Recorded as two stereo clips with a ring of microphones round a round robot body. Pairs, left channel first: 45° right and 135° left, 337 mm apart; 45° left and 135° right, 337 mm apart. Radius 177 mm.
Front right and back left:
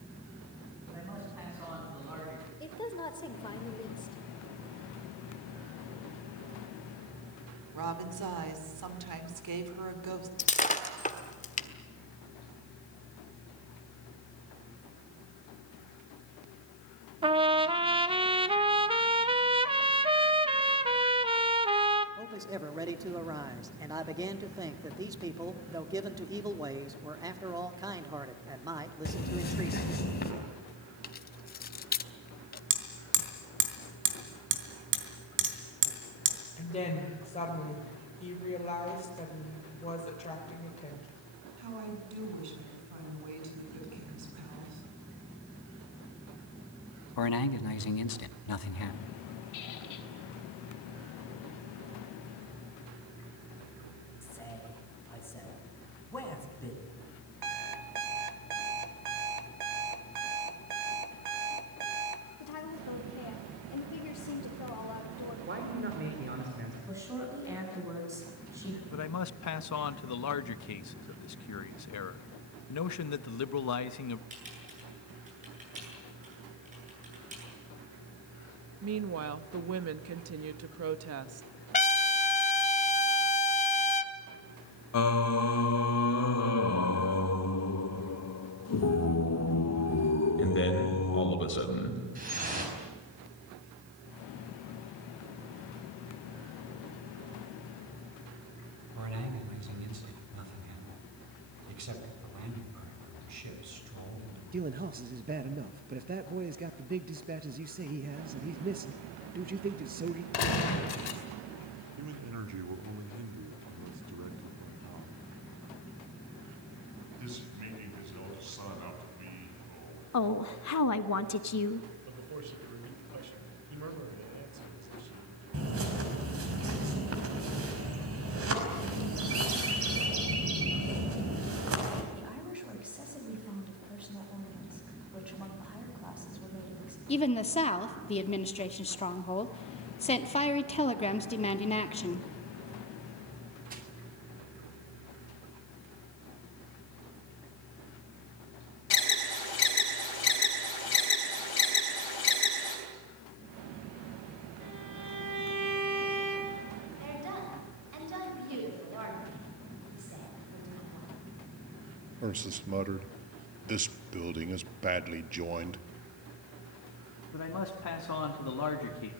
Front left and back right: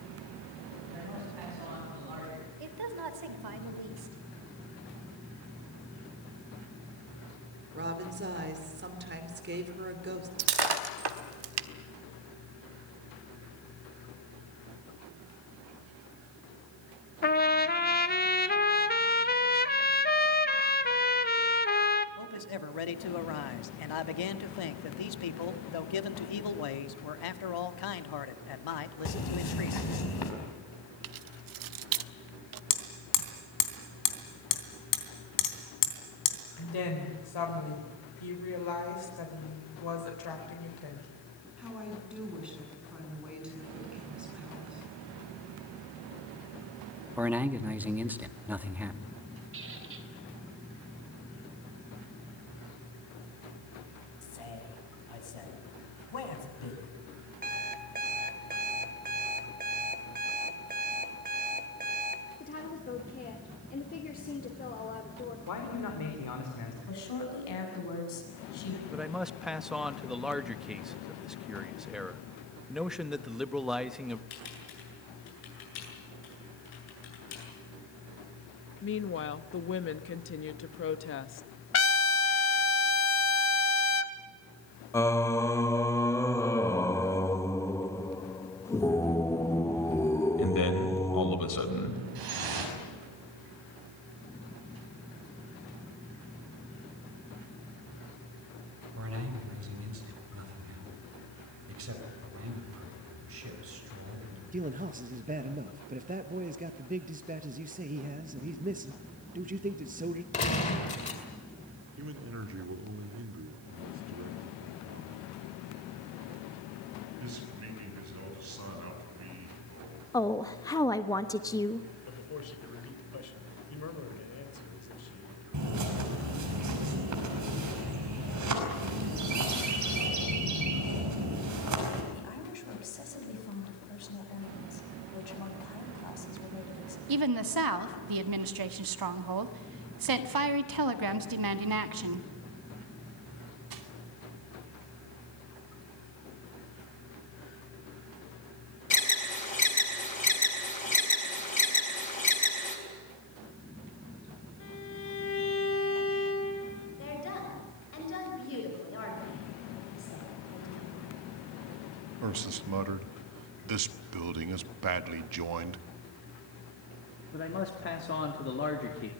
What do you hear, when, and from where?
0.9 s a man speaking: 140° right, 8 m
2.6 s a woman speaking: 120° right, 3.5 m
7.7 s a woman speaking: 165° left, 3 m
10.4 s breaking glass: 115° right, 1.3 m
17.2 s a trumpet: 75° left, 1.0 m
22.2 s a man speaking: 55° left, 1.5 m
29.1 s a bird: 20° left, 4.5 m
31.0 s keys jangling: 110° right, 0.7 m
32.7 s hammering: 80° left, 3 m
36.6 s a woman speaking: 25° left, 4 m
41.6 s a woman speaking: 140° left, 8 m
47.2 s a man speaking: 50° right, 1.5 m
49.5 s a squeak: 80° right, 3.5 m
54.2 s a man speaking: 40° left, 6.5 m
57.4 s an alarm clock: 160° left, 1.8 m
62.4 s a woman speaking: 20° right, 2.5 m
65.5 s a man speaking: 75° left, 3.5 m
66.9 s a woman speaking: 55° left, 8.5 m
68.9 s a man speaking: 45° right, 1.1 m
74.3 s typing on a keyboard: 65° left, 8.5 m
78.8 s a woman speaking: 95° left, 0.9 m
81.7 s a trumpet: 15° left, 0.6 m
84.9 s singing: 35° right, 0.8 m
90.4 s a man speaking: 10° left, 3.5 m
92.2 s dripping: 160° right, 6 m
99.0 s a man speaking: 175° left, 5 m
104.5 s a man speaking: 175° left, 1.1 m
110.3 s a gunshot: 25° right, 4.5 m
112.0 s a man speaking: 175° left, 1.9 m
117.2 s a man speaking: 175° left, 5.5 m
120.1 s a woman speaking: 30° right, 1.1 m
122.0 s a man speaking: 90° left, 3 m
125.5 s a bird: 175° right, 5.5 m
132.1 s a woman speaking: 50° left, 6.5 m
137.1 s a woman speaking: 115° right, 1.6 m
143.7 s crushing: 160° right, 2.5 m
148.9 s an alarm: 25° right, 3.5 m
154.6 s a violin: 95° left, 5.5 m
157.0 s a woman speaking: 100° left, 5 m
162.2 s a man speaking: 160° right, 1.1 m
167.3 s a man speaking: 10° right, 2 m